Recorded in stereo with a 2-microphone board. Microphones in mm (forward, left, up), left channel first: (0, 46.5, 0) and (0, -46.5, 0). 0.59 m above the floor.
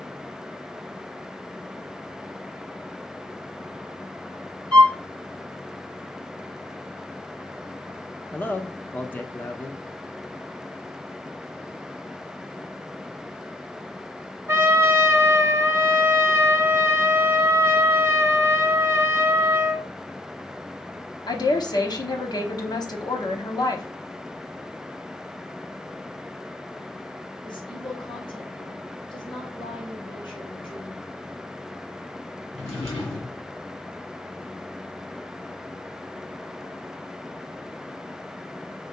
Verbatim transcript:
Hello? I'll get louder. I dare say she never gave a domestic order in her life. This evil content does not lie in the nature of truth.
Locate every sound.
4.7 s a violin: 50° right (ahead or behind), 1.4 m
8.3 s a man speaking: 20° left (ahead or behind), 0.5 m
14.5 s a trumpet: 25° right (ahead or behind), 0.6 m
21.3 s a woman speaking: 45° left (ahead or behind), 1.0 m
27.4 s a woman speaking: 55° left (ahead or behind), 3 m
32.5 s a drawer: 35° left (ahead or behind), 2.5 m